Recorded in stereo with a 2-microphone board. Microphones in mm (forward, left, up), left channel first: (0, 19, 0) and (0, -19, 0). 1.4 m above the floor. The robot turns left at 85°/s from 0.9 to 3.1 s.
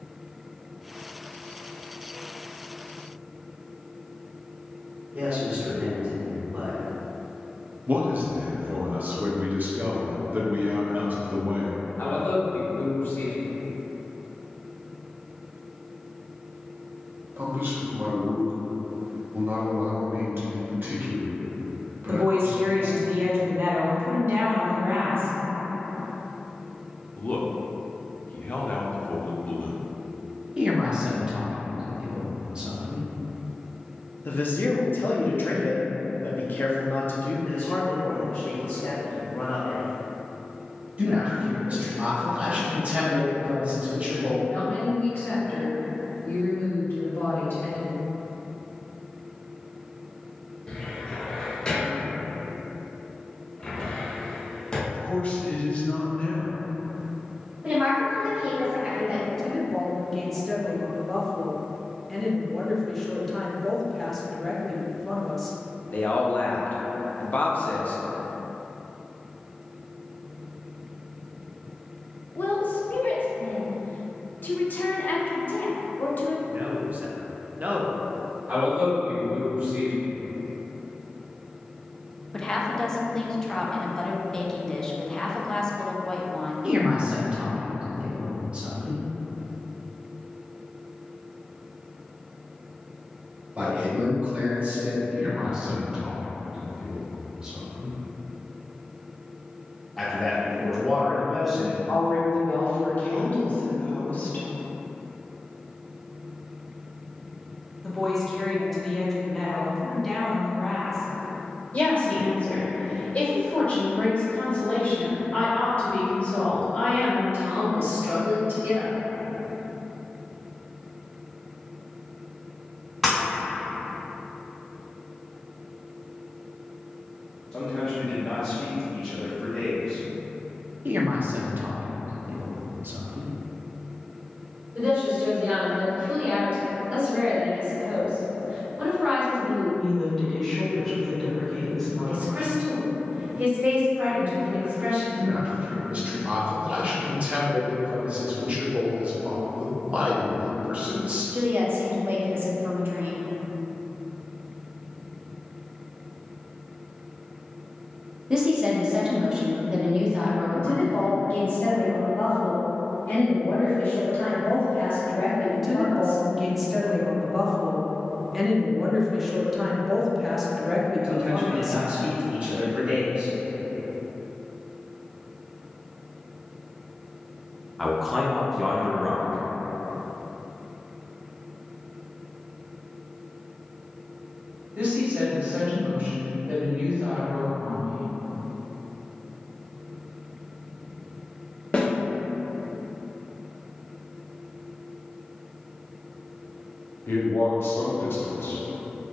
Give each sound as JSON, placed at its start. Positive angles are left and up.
{"t": 5.1, "sound": "a man speaking", "side_deg": -55, "distance_m": 1.2}
{"t": 7.9, "sound": "a man speaking", "side_deg": -50, "distance_m": 0.5}
{"t": 12.0, "sound": "a man speaking", "side_deg": 65, "distance_m": 0.9}
{"t": 17.4, "sound": "a man speaking", "side_deg": -65, "distance_m": 0.9}
{"t": 22.1, "sound": "a woman speaking", "side_deg": -70, "distance_m": 0.8}
{"t": 27.1, "sound": "a man speaking", "side_deg": 45, "distance_m": 0.5}
{"t": 30.6, "sound": "a man speaking", "side_deg": -25, "distance_m": 0.9}
{"t": 34.2, "sound": "a man speaking", "side_deg": 60, "distance_m": 0.6}
{"t": 37.5, "sound": "a man speaking", "side_deg": 65, "distance_m": 0.7}
{"t": 41.0, "sound": "a man speaking", "side_deg": -40, "distance_m": 1.9}
{"t": 44.5, "sound": "a woman speaking", "side_deg": 80, "distance_m": 1.8}
{"t": 50.7, "sound": "a cupboard door", "side_deg": 25, "distance_m": 0.8}
{"t": 54.9, "sound": "a man speaking", "side_deg": 35, "distance_m": 0.6}
{"t": 57.6, "sound": "a woman speaking", "side_deg": -45, "distance_m": 1.3}
{"t": 59.3, "sound": "a woman speaking", "side_deg": 5, "distance_m": 0.8}
{"t": 65.9, "sound": "a man speaking", "side_deg": 45, "distance_m": 0.5}
{"t": 72.3, "sound": "a woman speaking", "side_deg": 55, "distance_m": 0.6}
{"t": 76.5, "sound": "a man speaking", "side_deg": -45, "distance_m": 0.5}
{"t": 78.5, "sound": "a man speaking", "side_deg": -40, "distance_m": 1.6}
{"t": 82.3, "sound": "a woman speaking", "side_deg": 15, "distance_m": 0.5}
{"t": 86.6, "sound": "a man speaking", "side_deg": -30, "distance_m": 1.0}
{"t": 93.5, "sound": "a man speaking", "side_deg": -50, "distance_m": 1.8}
{"t": 95.1, "sound": "a man speaking", "side_deg": -20, "distance_m": 1.3}
{"t": 100.0, "sound": "a man speaking", "side_deg": 0, "distance_m": 1.4}
{"t": 101.9, "sound": "a woman speaking", "side_deg": 45, "distance_m": 0.9}
{"t": 107.8, "sound": "a woman speaking", "side_deg": 5, "distance_m": 0.9}
{"t": 111.7, "sound": "a woman speaking", "side_deg": 45, "distance_m": 2.0}
{"t": 117.3, "sound": "a woman speaking", "side_deg": -75, "distance_m": 1.4}
{"t": 123.0, "sound": "breaking glass", "side_deg": 0, "distance_m": 1.5}
{"t": 127.5, "sound": "a man speaking", "side_deg": 20, "distance_m": 0.9}
{"t": 130.8, "sound": "a man speaking", "side_deg": -60, "distance_m": 0.6}
{"t": 134.8, "sound": "a woman speaking", "side_deg": -50, "distance_m": 1.8}
{"t": 139.8, "sound": "a woman speaking", "side_deg": 5, "distance_m": 1.4}
{"t": 142.1, "sound": "a woman speaking", "side_deg": -50, "distance_m": 1.2}
{"t": 145.2, "sound": "a man speaking", "side_deg": -40, "distance_m": 0.9}
{"t": 151.3, "sound": "a woman speaking", "side_deg": -60, "distance_m": 0.7}
{"t": 158.3, "sound": "a woman speaking", "side_deg": -20, "distance_m": 0.8}
{"t": 160.5, "sound": "a woman speaking", "side_deg": 70, "distance_m": 1.8}
{"t": 165.5, "sound": "a woman speaking", "side_deg": -5, "distance_m": 0.6}
{"t": 171.0, "sound": "a man speaking", "side_deg": -35, "distance_m": 1.6}
{"t": 177.8, "sound": "a man speaking", "side_deg": 0, "distance_m": 0.5}
{"t": 184.8, "sound": "a woman speaking", "side_deg": -60, "distance_m": 1.9}
{"t": 191.7, "sound": "a snare drum", "side_deg": 35, "distance_m": 0.7}
{"t": 197.1, "sound": "a man speaking", "side_deg": 80, "distance_m": 0.8}